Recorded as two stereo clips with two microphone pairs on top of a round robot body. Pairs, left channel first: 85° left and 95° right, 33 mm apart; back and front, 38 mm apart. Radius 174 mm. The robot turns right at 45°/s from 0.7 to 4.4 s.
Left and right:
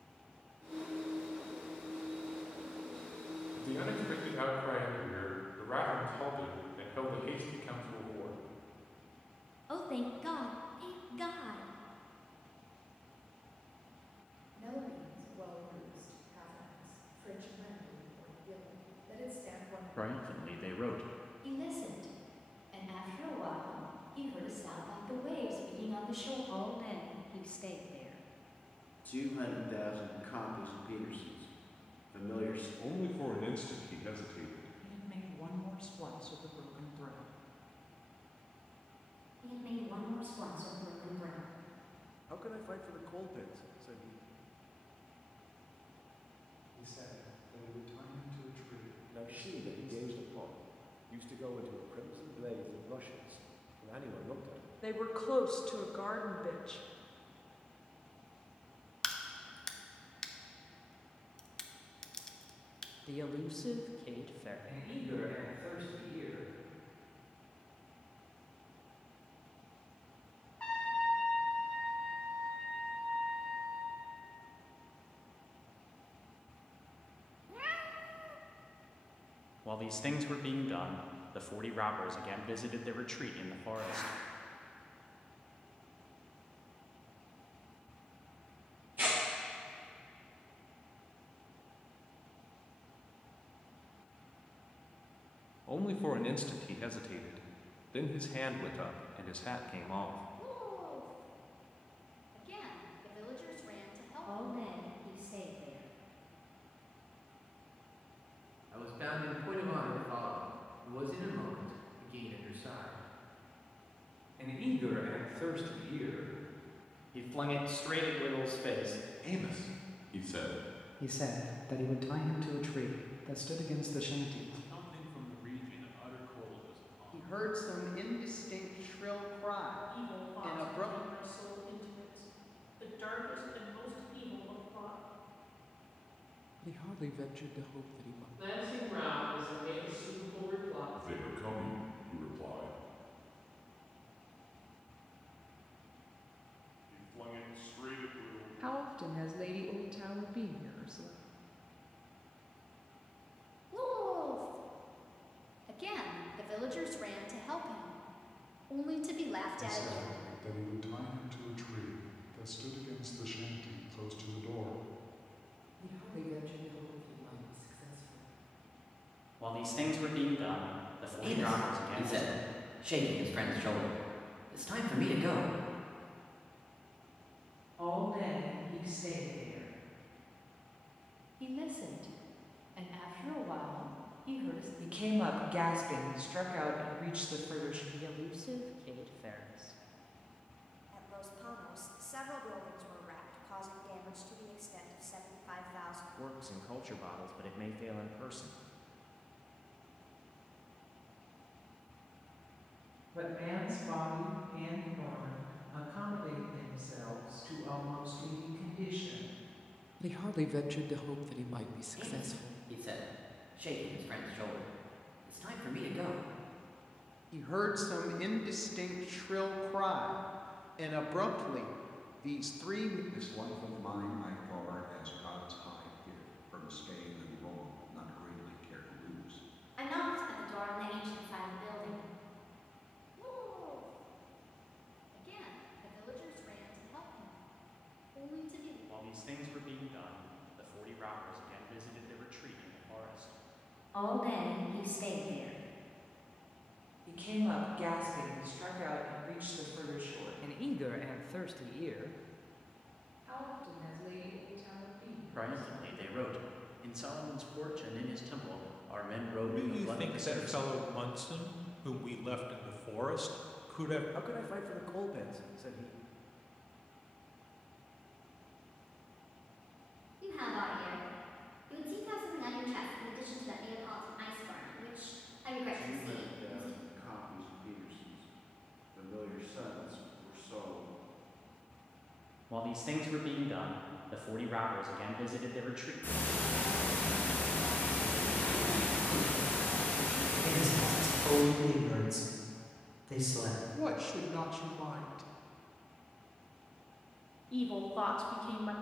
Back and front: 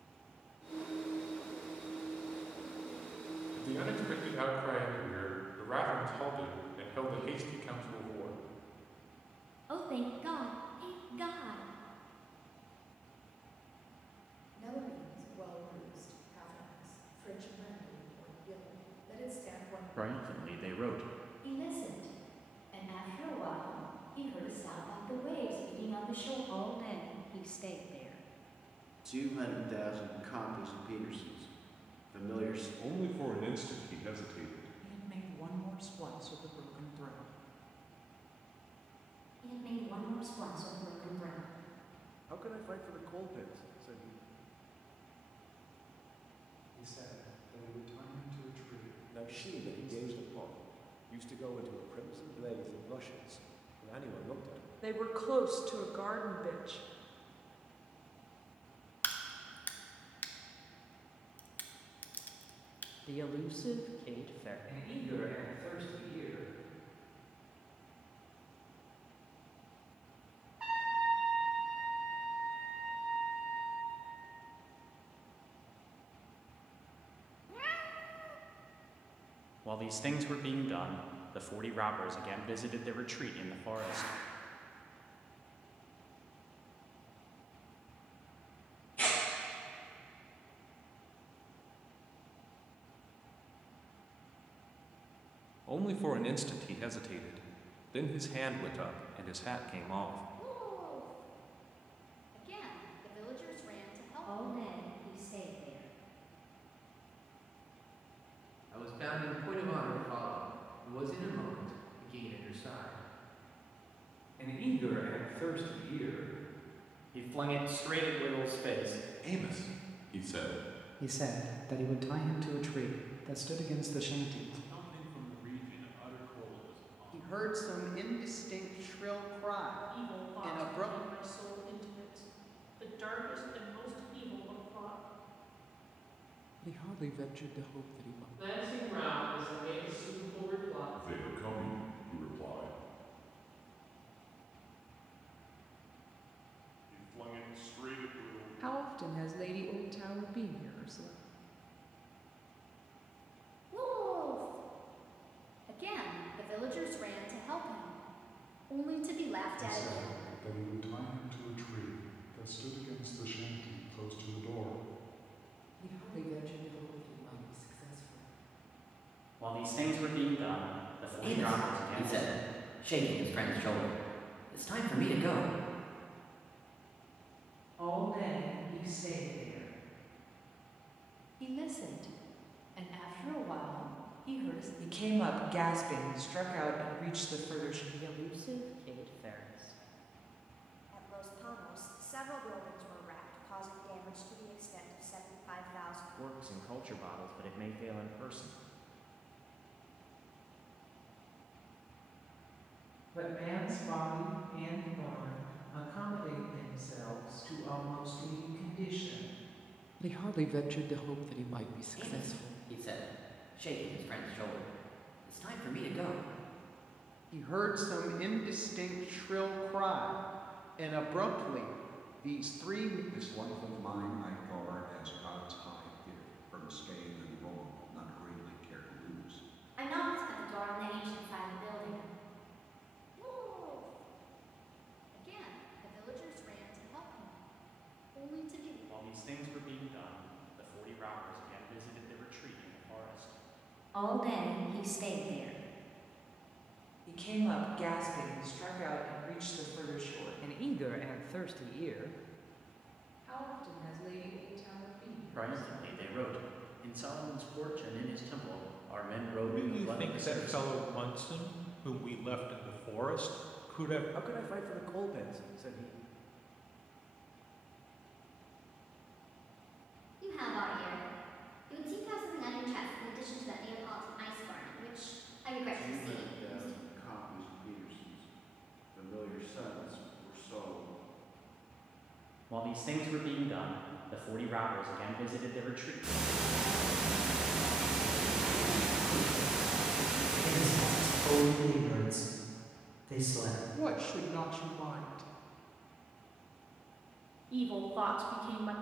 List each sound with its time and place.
3.6 s a man speaking: 45° left, 1.6 m; by 8.4 s 85° left, 1.6 m
9.7 s a woman speaking: 15° left, 0.8 m
14.6 s a woman speaking: 100° right, 2.5 m
20.0 s a man speaking: 55° left, 0.8 m
21.4 s a woman speaking: 175° left, 2 m
26.5 s a woman speaking: 125° left, 1.0 m
29.1 s a man speaking: 75° left, 1.4 m
32.8 s a man speaking: 55° left, 0.9 m
34.8 s a woman speaking: 80° left, 1.3 m
39.4 s a woman speaking: 90° right, 2.5 m
42.3 s a man speaking: 40° left, 0.9 m
46.7 s a man speaking: 45° left, 2 m
49.1 s a man speaking: 105° right, 0.9 m
54.8 s a woman speaking: 65° left, 1.0 m
59.0 s a crack: 150° left, 0.6 m
63.1 s a woman speaking: 145° left, 0.9 m
64.7 s a man speaking: 55° right, 2.5 m
70.6 s a trumpet: 55° left, 1.5 m
77.5 s a cat meowing: 140° right, 0.5 m
79.7 s a man speaking: 100° left, 0.8 m
83.8 s a zipper: 45° right, 1.7 m
89.0 s tearing paper: 130° right, 2.5 m
95.7 s a man speaking: 95° left, 0.8 m
100.4 s a woman speaking: 125° left, 1.3 m
104.2 s a woman speaking: 80° right, 1.0 m
108.7 s a man speaking: 75° right, 1.5 m
114.4 s a man speaking: 165° right, 1.7 m
117.1 s a man speaking: 30° left, 1.3 m
119.2 s a man speaking: 105° left, 1.5 m
121.0 s a man speaking: 85° left, 0.9 m
124.7 s a man speaking: 5° right, 1.5 m
127.1 s a woman speaking: 95° left, 1.3 m
129.9 s a woman speaking: 65° left, 1.9 m
136.6 s a woman speaking: 120° left, 0.7 m
138.4 s a woman speaking: 45° right, 3 m
141.0 s a man speaking: 170° right, 2.5 m
146.9 s a man speaking: 55° left, 1.7 m
148.6 s a woman speaking: 115° right, 0.7 m
153.7 s a woman speaking: 20° right, 1.2 m
159.6 s a man speaking: 160° left, 1.6 m
165.8 s a woman speaking: 110° right, 2 m
169.4 s a man speaking: straight ahead, 1.6 m
171.2 s a man speaking: 155° right, 1.6 m
177.8 s a woman speaking: 40° right, 3 m
181.4 s a woman speaking: 80° right, 1.4 m
184.8 s a woman speaking: 80° right, 1.3 m
187.9 s a woman speaking: 40° right, 0.9 m
190.9 s a woman speaking: 145° left, 1.3 m
196.2 s a man speaking: 5° left, 0.7 m
203.1 s a woman speaking: 115° right, 2 m
210.0 s a woman speaking: 165° left, 0.7 m
212.0 s a man speaking: 135° right, 1.4 m
217.3 s a woman speaking: straight ahead, 1.0 m
223.1 s a man speaking: 50° left, 1.5 m
229.8 s a woman speaking: 10° left, 2.5 m
233.2 s a woman speaking: 60° left, 1.7 m
238.9 s a man speaking: 45° right, 1.3 m
243.9 s a woman speaking: 90° left, 1.7 m
247.1 s a woman speaking: 120° right, 1.9 m
250.4 s a man speaking: 135° left, 0.7 m
253.2 s a woman speaking: 95° right, 2 m
255.3 s a man speaking: 30° right, 1.3 m
259.6 s a man speaking: 165° left, 1.0 m
264.1 s a man speaking: 45° left, 1.1 m
270.2 s a woman speaking: 70° right, 2 m
275.7 s a man speaking: 140° right, 2 m
282.5 s a man speaking: 35° right, 0.9 m
286.0 s ticking: 65° left, 1.0 m
290.4 s a man speaking: 20° right, 2 m
293.7 s a woman speaking: straight behind, 1.2 m
297.5 s a woman speaking: 30° left, 1.1 m